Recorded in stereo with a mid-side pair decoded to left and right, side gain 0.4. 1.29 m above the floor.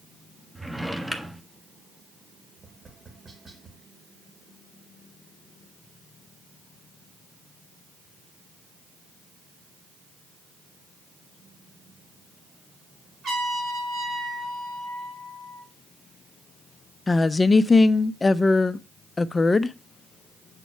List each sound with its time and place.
0.6 s a drawer: 10° right, 1.4 m
2.6 s tapping: 35° right, 1.7 m
13.2 s a trumpet: 70° right, 3 m
17.1 s a woman speaking: 30° left, 0.6 m